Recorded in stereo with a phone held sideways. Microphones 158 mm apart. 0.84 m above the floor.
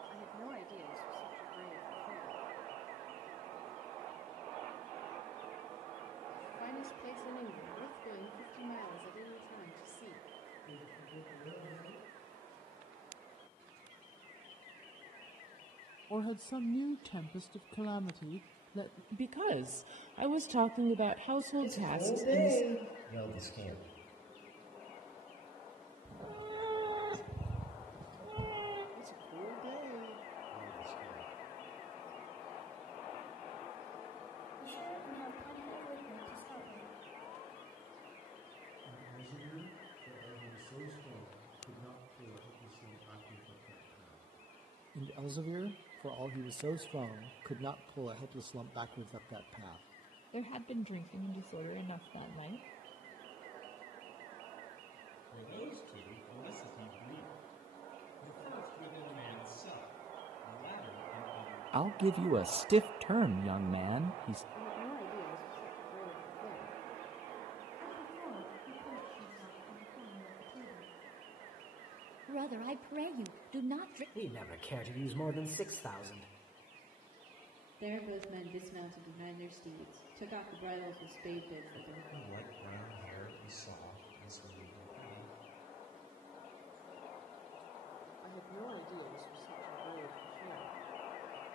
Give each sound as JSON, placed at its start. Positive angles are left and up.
{"t": 0.1, "sound": "a woman speaking", "side_deg": -10, "distance_m": 2.0}
{"t": 6.3, "sound": "a woman speaking", "side_deg": 60, "distance_m": 2.5}
{"t": 10.7, "sound": "a man speaking", "side_deg": 80, "distance_m": 9.5}
{"t": 16.1, "sound": "a woman speaking", "side_deg": 30, "distance_m": 0.7}
{"t": 19.1, "sound": "a woman speaking", "side_deg": -50, "distance_m": 0.8}
{"t": 21.6, "sound": "a man speaking", "side_deg": 65, "distance_m": 5.5}
{"t": 26.1, "sound": "a cat meowing", "side_deg": -30, "distance_m": 1.6}
{"t": 29.0, "sound": "a man speaking", "side_deg": -45, "distance_m": 2.0}
{"t": 34.6, "sound": "a woman speaking", "side_deg": 10, "distance_m": 4.5}
{"t": 38.9, "sound": "a man speaking", "side_deg": -5, "distance_m": 10.0}
{"t": 45.0, "sound": "a man speaking", "side_deg": -30, "distance_m": 0.9}
{"t": 50.3, "sound": "a woman speaking", "side_deg": 40, "distance_m": 0.9}
{"t": 55.3, "sound": "a man speaking", "side_deg": 70, "distance_m": 7.0}
{"t": 61.7, "sound": "a man speaking", "side_deg": -40, "distance_m": 0.6}
{"t": 64.5, "sound": "a woman speaking", "side_deg": 20, "distance_m": 2.5}
{"t": 67.8, "sound": "a woman speaking", "side_deg": -15, "distance_m": 6.5}
{"t": 72.3, "sound": "a woman speaking", "side_deg": -60, "distance_m": 1.5}
{"t": 74.2, "sound": "a man speaking", "side_deg": 10, "distance_m": 2.5}
{"t": 77.8, "sound": "a woman speaking", "side_deg": -55, "distance_m": 2.5}
{"t": 82.1, "sound": "a man speaking", "side_deg": 75, "distance_m": 5.5}
{"t": 88.2, "sound": "a woman speaking", "side_deg": 25, "distance_m": 2.5}